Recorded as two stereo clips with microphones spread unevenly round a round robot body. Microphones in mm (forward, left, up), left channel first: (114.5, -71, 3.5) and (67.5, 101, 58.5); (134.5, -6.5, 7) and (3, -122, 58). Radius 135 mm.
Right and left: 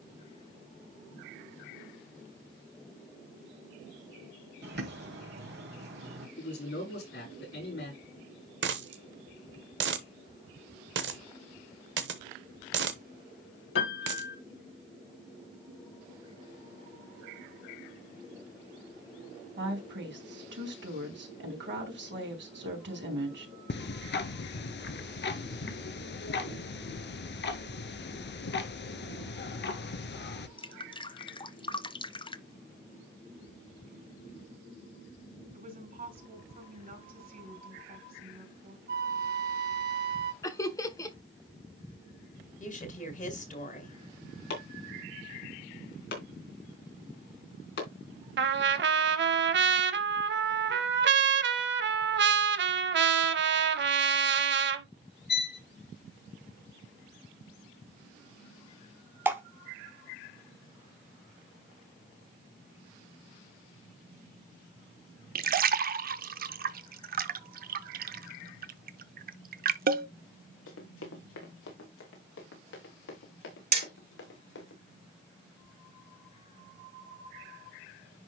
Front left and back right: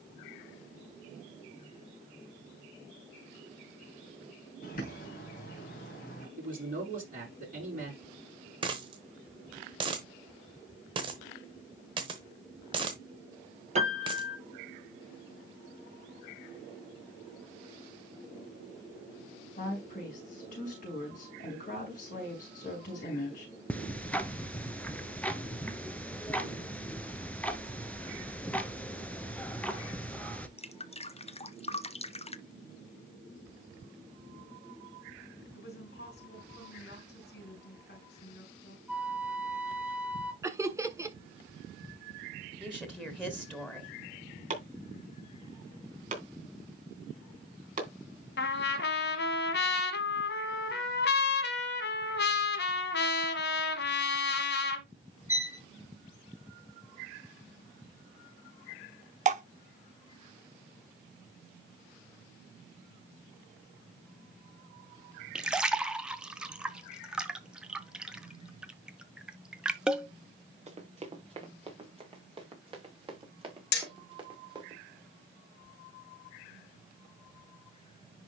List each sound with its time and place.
4.6 s a bird: 75° left, 2.5 m
6.4 s a man speaking: 95° right, 5.5 m
8.6 s a dropped coin: 145° left, 0.8 m
13.8 s a piano: 85° right, 3 m
19.6 s a woman speaking: 85° left, 4 m
23.7 s ticking: 45° right, 1.0 m
30.6 s dripping: 15° right, 0.8 m
35.5 s a woman speaking: 65° left, 4.5 m
38.9 s a flute: 125° left, 0.7 m
40.4 s laughter: 50° right, 1.1 m
42.6 s a woman speaking: 45° right, 2.5 m
44.5 s chopping: 90° right, 3 m
48.4 s a trumpet: 85° left, 0.8 m
55.3 s a violin: 60° right, 3.5 m
59.2 s dripping: 150° right, 1.1 m
65.3 s a splash: 110° left, 0.6 m
70.7 s running footsteps: 90° right, 2.5 m; by 74.7 s 75° right, 4.5 m
73.7 s hammering: 70° left, 3.5 m